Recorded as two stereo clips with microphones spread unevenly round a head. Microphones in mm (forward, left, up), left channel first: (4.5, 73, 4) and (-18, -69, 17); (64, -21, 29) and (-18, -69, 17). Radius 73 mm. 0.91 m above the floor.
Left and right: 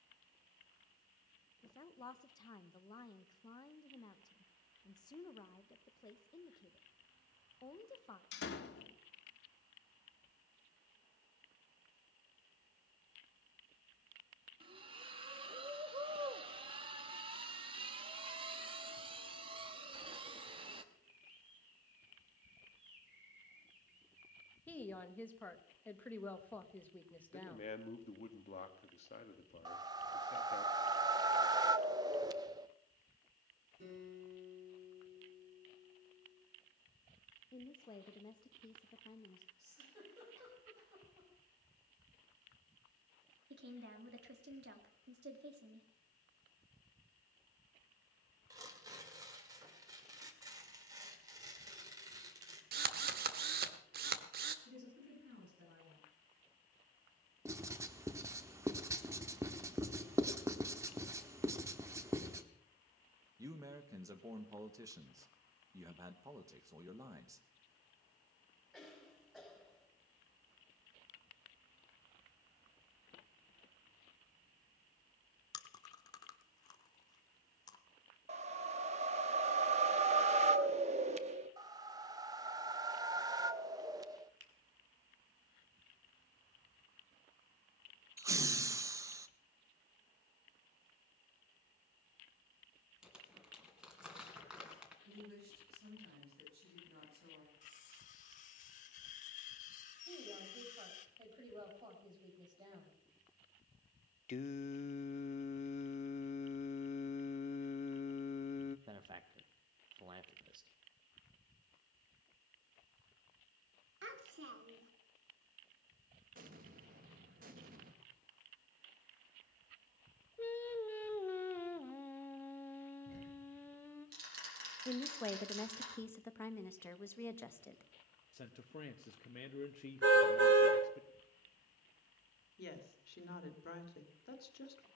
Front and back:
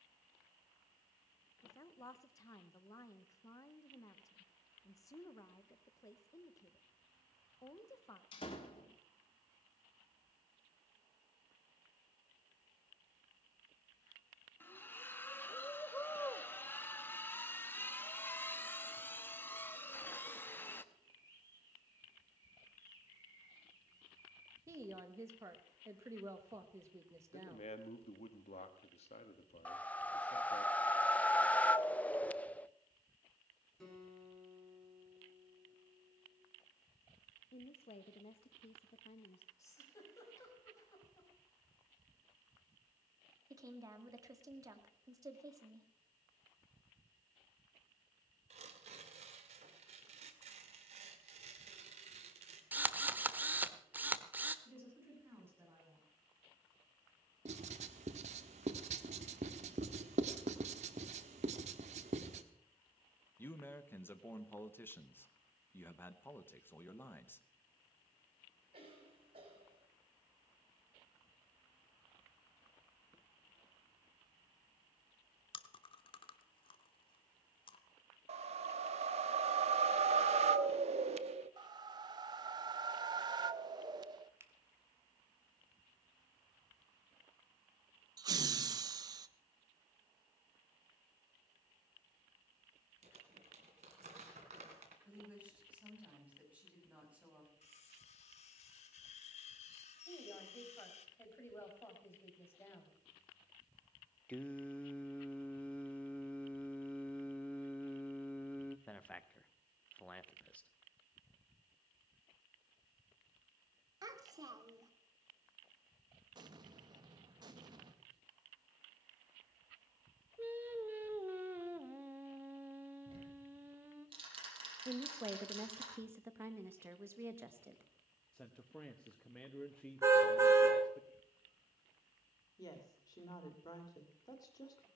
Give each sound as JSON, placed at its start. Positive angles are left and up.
{"t": 1.6, "sound": "a woman speaking", "azimuth_deg": 70, "distance_m": 0.9}
{"t": 8.3, "sound": "a door slam", "azimuth_deg": 85, "distance_m": 1.5}
{"t": 14.6, "sound": "a splash", "azimuth_deg": -40, "distance_m": 0.9}
{"t": 20.9, "sound": "a bird", "azimuth_deg": -100, "distance_m": 7.0}
{"t": 24.7, "sound": "a woman speaking", "azimuth_deg": 155, "distance_m": 1.2}
{"t": 27.3, "sound": "a man speaking", "azimuth_deg": 40, "distance_m": 1.5}
{"t": 29.6, "sound": "a whoosh", "azimuth_deg": -45, "distance_m": 0.6}
{"t": 33.8, "sound": "a guitar", "azimuth_deg": -55, "distance_m": 8.5}
{"t": 37.5, "sound": "a woman speaking", "azimuth_deg": 25, "distance_m": 0.8}
{"t": 39.6, "sound": "a giggle", "azimuth_deg": -30, "distance_m": 6.5}
{"t": 43.5, "sound": "a woman speaking", "azimuth_deg": -100, "distance_m": 2.5}
{"t": 48.5, "sound": "tearing paper", "azimuth_deg": -165, "distance_m": 1.9}
{"t": 52.7, "sound": "a drill", "azimuth_deg": -75, "distance_m": 1.2}
{"t": 54.6, "sound": "a woman speaking", "azimuth_deg": -85, "distance_m": 8.0}
{"t": 57.5, "sound": "writing", "azimuth_deg": -170, "distance_m": 1.0}
{"t": 63.4, "sound": "a man speaking", "azimuth_deg": -35, "distance_m": 1.1}
{"t": 68.7, "sound": "a cough", "azimuth_deg": 170, "distance_m": 4.5}
{"t": 75.5, "sound": "chewing", "azimuth_deg": 15, "distance_m": 0.8}
{"t": 78.3, "sound": "a whoosh", "azimuth_deg": -145, "distance_m": 0.8}
{"t": 81.6, "sound": "a whoosh", "azimuth_deg": -160, "distance_m": 0.5}
{"t": 84.4, "sound": "a finger snap", "azimuth_deg": -85, "distance_m": 2.0}
{"t": 88.2, "sound": "laughter", "azimuth_deg": -165, "distance_m": 0.5}
{"t": 93.0, "sound": "crumpling", "azimuth_deg": 180, "distance_m": 2.5}
{"t": 95.0, "sound": "a woman speaking", "azimuth_deg": -75, "distance_m": 8.5}
{"t": 97.6, "sound": "cutlery clinking", "azimuth_deg": 40, "distance_m": 1.1}
{"t": 100.1, "sound": "a woman speaking", "azimuth_deg": -35, "distance_m": 4.5}
{"t": 104.3, "sound": "singing", "azimuth_deg": 95, "distance_m": 0.5}
{"t": 108.9, "sound": "a man speaking", "azimuth_deg": -50, "distance_m": 0.6}
{"t": 114.0, "sound": "a child speaking", "azimuth_deg": -100, "distance_m": 1.8}
{"t": 116.3, "sound": "an explosion", "azimuth_deg": -120, "distance_m": 1.4}
{"t": 120.4, "sound": "singing", "azimuth_deg": 150, "distance_m": 1.0}
{"t": 123.1, "sound": "ticking", "azimuth_deg": -120, "distance_m": 5.5}
{"t": 124.8, "sound": "a woman speaking", "azimuth_deg": 150, "distance_m": 1.2}
{"t": 128.3, "sound": "a man speaking", "azimuth_deg": 115, "distance_m": 0.7}
{"t": 130.0, "sound": "a car horn", "azimuth_deg": -90, "distance_m": 4.5}
{"t": 132.6, "sound": "a woman speaking", "azimuth_deg": 95, "distance_m": 1.9}